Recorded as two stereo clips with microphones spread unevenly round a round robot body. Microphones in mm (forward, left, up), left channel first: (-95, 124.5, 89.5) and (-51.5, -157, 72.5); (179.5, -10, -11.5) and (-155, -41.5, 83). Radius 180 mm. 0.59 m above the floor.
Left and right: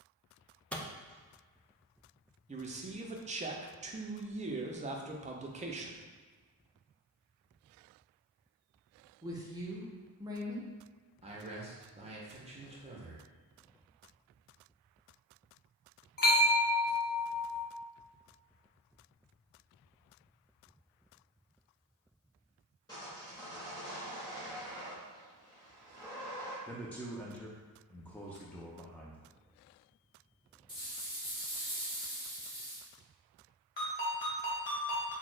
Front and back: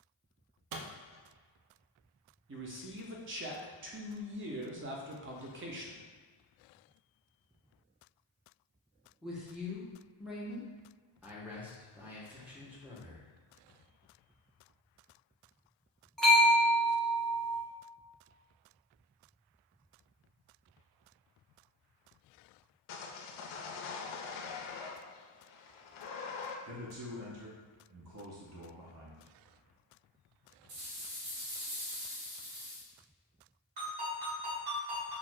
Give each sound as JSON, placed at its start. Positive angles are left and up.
{"t": 0.7, "sound": "a microwave", "azimuth_deg": -175, "distance_m": 0.5}
{"t": 2.5, "sound": "a man speaking", "azimuth_deg": -120, "distance_m": 0.6}
{"t": 9.2, "sound": "a woman speaking", "azimuth_deg": -40, "distance_m": 0.7}
{"t": 11.2, "sound": "a man speaking", "azimuth_deg": -60, "distance_m": 0.8}
{"t": 16.2, "sound": "a bell", "azimuth_deg": 65, "distance_m": 0.7}
{"t": 22.9, "sound": "sawing", "azimuth_deg": 20, "distance_m": 0.6}
{"t": 26.7, "sound": "a man speaking", "azimuth_deg": -175, "distance_m": 0.6}
{"t": 30.7, "sound": "a rattle", "azimuth_deg": 170, "distance_m": 1.9}
{"t": 33.8, "sound": "a ringtone", "azimuth_deg": 150, "distance_m": 2.0}